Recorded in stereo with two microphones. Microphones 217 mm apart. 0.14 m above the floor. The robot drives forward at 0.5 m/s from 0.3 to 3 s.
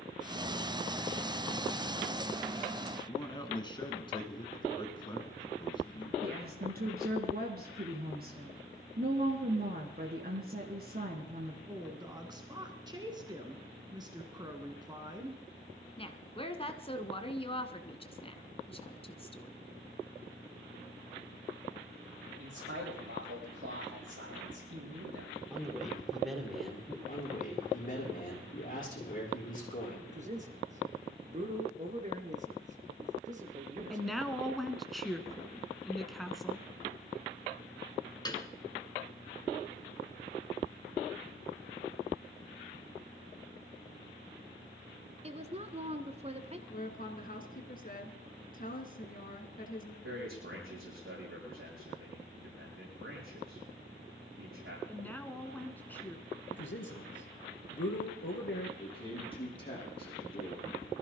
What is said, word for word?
Come on out in the shed and take a look at the great planet that floats. He asked them to observe Webb's pretty homestead, no longer marred by the unsightly sign upon the pole. Dog Spot chased him, Mister Crow replied. Now, where's that soda water you offered me just now? He shouted to the steward. In spite of muffled cloth signs, he knew them. On the way, he met a man who, on the way, he met a man who asked him where he was going. To Zinzan's. Brutal, overbearing insolence. Physical limits. And now all went cheerfully in the castle. It was not long before the piper, whereupon the housekeeper said, "Tell us, senor, that his various branches of study represents many independent branches. Each have." And now all went cheerfully. To Zinzan's. Brutal, overbearing. There came two taps at the door.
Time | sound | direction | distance
3.1 | a man speaking | 20° left (ahead or behind) | 1.7 m
6.2 | a woman speaking | 45° right (ahead or behind) | 2 m
11.7 | a woman speaking | 20° right (ahead or behind) | 1.3 m
16.0 | a woman speaking | 25° left (ahead or behind) | 1.2 m
22.4 | a man speaking | 75° right (ahead or behind) | 6 m
25.5 | a man speaking | centre (ahead or behind) | 4 m
27.1 | a man speaking | 40° left (ahead or behind) | 7 m
30.1 | a man speaking | 35° right (ahead or behind) | 2.0 m
33.9 | a woman speaking | centre (ahead or behind) | 1.2 m
38.2 | a piano | 20° left (ahead or behind) | 1.7 m
45.2 | a woman speaking | 30° right (ahead or behind) | 1.3 m
46.7 | a woman speaking | 40° left (ahead or behind) | 1.8 m
50.0 | a man speaking | 80° right | 6.5 m
54.9 | a woman speaking | 10° left (ahead or behind) | 1.1 m
56.5 | a man speaking | 60° left (ahead or behind) | 3 m
58.8 | a man speaking | 25° left (ahead or behind) | 6.5 m